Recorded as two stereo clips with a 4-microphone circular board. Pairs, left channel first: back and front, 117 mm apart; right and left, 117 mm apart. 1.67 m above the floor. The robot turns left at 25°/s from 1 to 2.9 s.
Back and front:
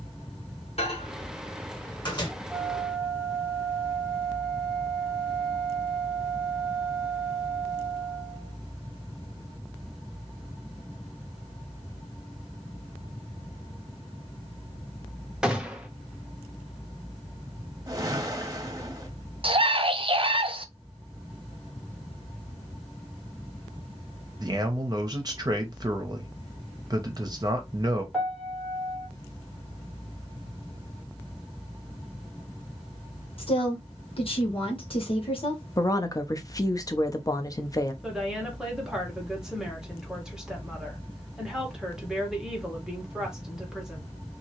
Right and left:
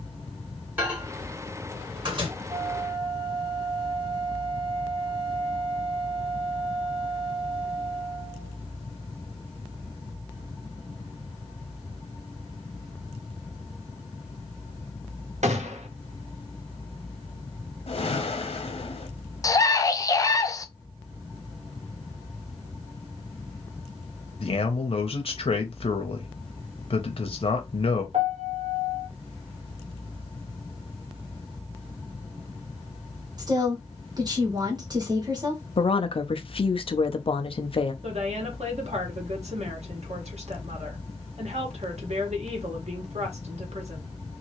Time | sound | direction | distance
0.8 | a microwave | 160° left | 1.9 m
2.5 | a flute | 95° left | 1.8 m
15.4 | a gunshot | 80° left | 0.7 m
17.9 | a whoosh | 60° right | 0.8 m
19.4 | a scream | 35° right | 0.7 m
24.4 | a man speaking | 55° right | 0.7 m
28.1 | a piano | 95° left | 1.4 m
33.4 | a woman speaking | 145° left | 1.0 m
35.8 | a woman speaking | 125° right | 0.6 m
38.0 | a woman speaking | 85° left | 1.4 m